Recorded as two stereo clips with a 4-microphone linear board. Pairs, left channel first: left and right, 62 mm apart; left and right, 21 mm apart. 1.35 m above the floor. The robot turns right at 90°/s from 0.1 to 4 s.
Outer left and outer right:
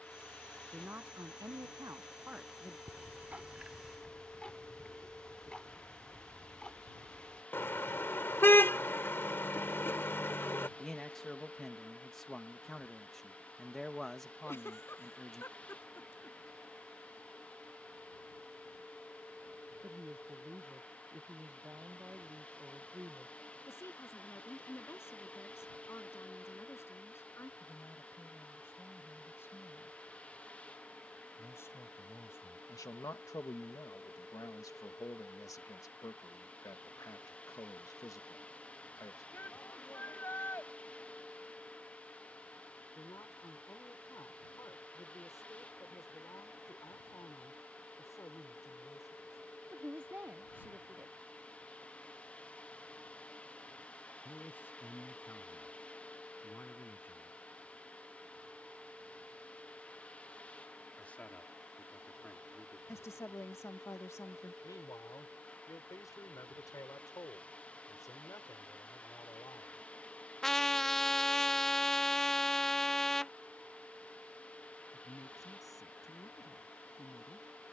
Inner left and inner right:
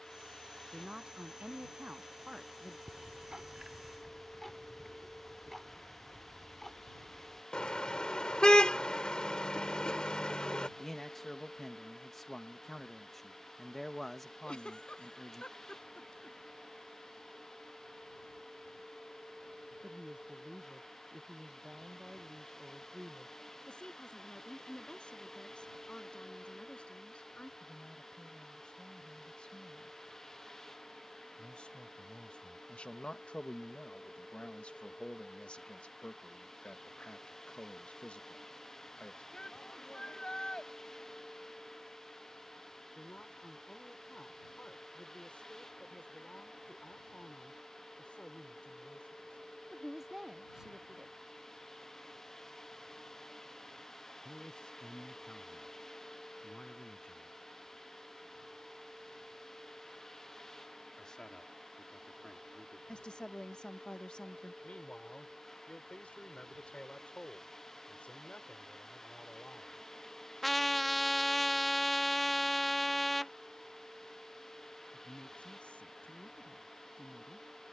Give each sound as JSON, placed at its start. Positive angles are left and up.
{"t": 0.7, "sound": "a woman speaking", "azimuth_deg": -165}
{"t": 2.9, "sound": "ticking", "azimuth_deg": -80}
{"t": 7.5, "sound": "a car horn", "side_deg": 40}
{"t": 10.8, "sound": "a man speaking", "side_deg": 5}
{"t": 14.4, "sound": "a giggle", "side_deg": 40}
{"t": 19.8, "sound": "a woman speaking", "side_deg": -35}
{"t": 23.7, "sound": "a woman speaking", "side_deg": 45}
{"t": 27.6, "sound": "a woman speaking", "side_deg": 40}
{"t": 31.4, "sound": "a man speaking", "side_deg": 45}
{"t": 32.7, "sound": "a man speaking", "side_deg": 75}
{"t": 39.3, "sound": "a shout", "side_deg": 40}
{"t": 43.0, "sound": "a woman speaking", "side_deg": 60}
{"t": 49.7, "sound": "a woman speaking", "side_deg": -30}
{"t": 54.2, "sound": "a man speaking", "side_deg": 35}
{"t": 61.0, "sound": "a man speaking", "side_deg": 25}
{"t": 62.9, "sound": "a woman speaking", "side_deg": 55}
{"t": 64.6, "sound": "a man speaking", "side_deg": 85}
{"t": 70.4, "sound": "a trumpet", "side_deg": 5}
{"t": 74.9, "sound": "a woman speaking", "side_deg": 70}